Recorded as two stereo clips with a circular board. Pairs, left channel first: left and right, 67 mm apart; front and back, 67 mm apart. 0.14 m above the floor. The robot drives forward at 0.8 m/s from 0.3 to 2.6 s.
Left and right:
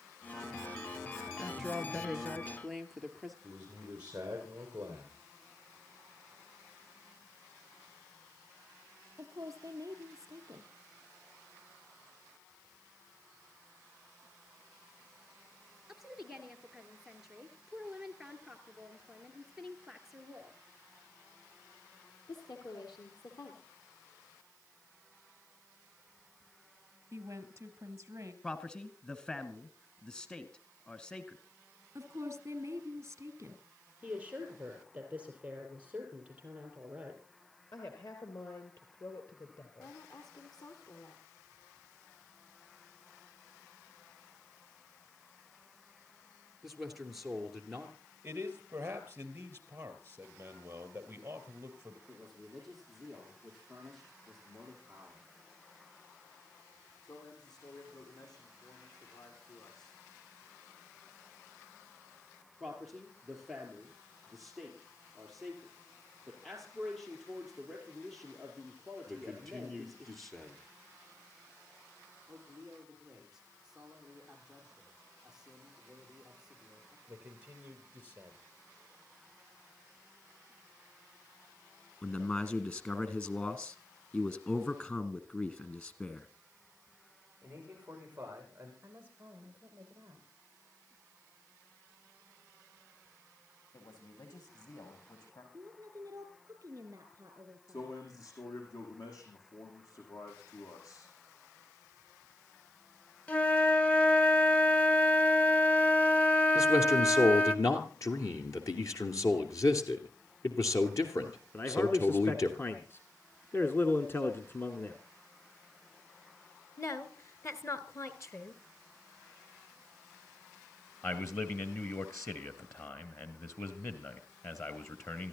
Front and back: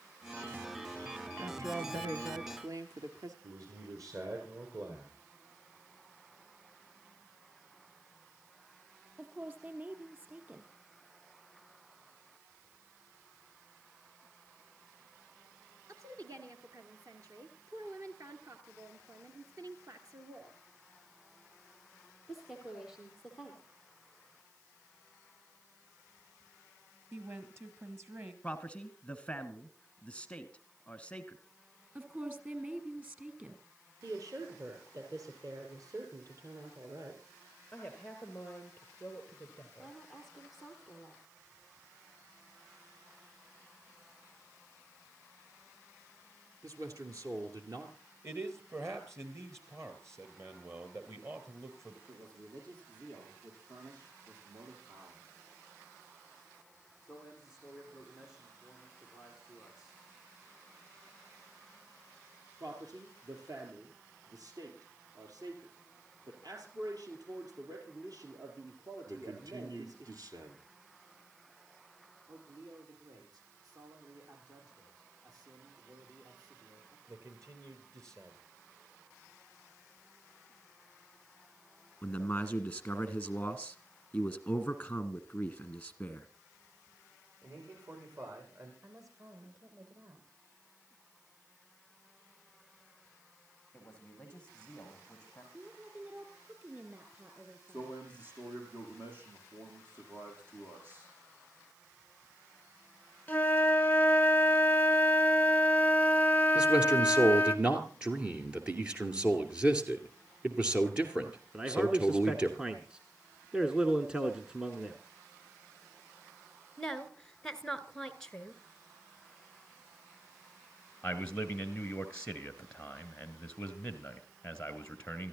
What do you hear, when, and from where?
1.4 s a woman speaking: straight behind, 1.8 m
3.4 s a man speaking: 155° right, 4.5 m
9.2 s a woman speaking: 120° right, 4 m
15.9 s a woman speaking: 175° right, 2.5 m
22.3 s a woman speaking: 95° left, 4 m
27.1 s a woman speaking: 135° right, 2.5 m
28.4 s a man speaking: 35° left, 1.1 m
31.9 s a woman speaking: 125° right, 2.5 m
34.0 s a woman speaking: 160° right, 3.5 m
37.7 s a woman speaking: 80° left, 3 m
39.8 s a woman speaking: 95° left, 5 m
46.6 s a man speaking: 175° right, 2.5 m
48.2 s a man speaking: 145° right, 3 m
52.1 s a man speaking: straight behind, 5.5 m
57.0 s a man speaking: 100° left, 9 m
62.6 s a man speaking: straight behind, 3.5 m
69.1 s a man speaking: straight behind, 3.5 m
72.3 s a man speaking: 170° right, 7.5 m
77.1 s a man speaking: 150° right, 3 m
82.0 s a man speaking: 45° left, 1.7 m
87.4 s a man speaking: 155° right, 10 m
88.8 s a woman speaking: 150° right, 6.5 m
93.7 s a man speaking: 70° left, 6.5 m
95.5 s a woman speaking: 125° right, 4 m
97.7 s a man speaking: 120° left, 7 m
103.3 s a flute: 45° left, 0.9 m
106.5 s a man speaking: 110° left, 2.5 m
111.5 s a man speaking: 110° left, 1.2 m
116.8 s a woman speaking: 75° left, 1.5 m
121.0 s a man speaking: 65° left, 1.9 m